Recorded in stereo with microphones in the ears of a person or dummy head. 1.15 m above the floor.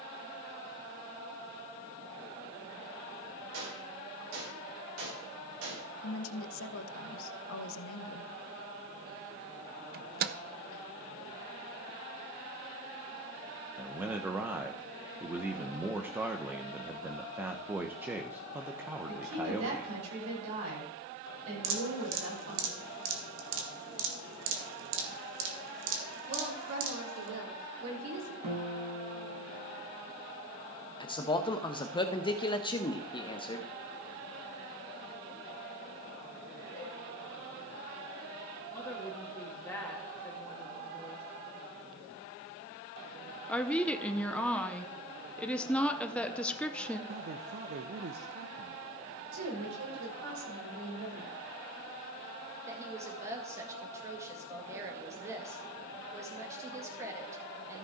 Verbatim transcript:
I mentioned it several times. Always in anger. And when it arrived, it was even more startling than had been the fat boy's chase of the cowardly the king coyote. Of that country had died, and Ola was left behind. Well, the brother wants the will. When Venus... At the bottom of the perpendicular chimney, he answered. Mother wouldn't believe that, said more than one voice. I read it in your eye. It is not of that description. Father, father, what is happening? Soon they came to the crossing of the Green River. That he was above such atrocious vulgarity as this was much to his credit.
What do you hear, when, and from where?
3.5 s a gunshot: 90° right, 4 m
6.0 s a woman speaking: 65° left (ahead or behind), 1.0 m
9.9 s a microwave: 45° right (ahead or behind), 0.5 m
13.8 s a man speaking: 10° right (ahead or behind), 0.6 m
19.1 s a woman speaking: 85° right, 5.5 m
21.6 s dripping: 60° right (ahead or behind), 1.6 m
26.3 s a woman speaking: 80° right, 3.5 m
28.4 s a guitar: 45° right (ahead or behind), 3.5 m
31.0 s a man speaking: 20° left (ahead or behind), 0.8 m
36.8 s a cowbell: 45° left (ahead or behind), 1.7 m
38.7 s a woman speaking: 10° left (ahead or behind), 2 m
43.5 s a woman speaking: 5° left (ahead or behind), 0.7 m
47.1 s a man speaking: 45° right (ahead or behind), 0.8 m
49.3 s a woman speaking: 80° right, 5 m
52.7 s a woman speaking: 15° right (ahead or behind), 1.9 m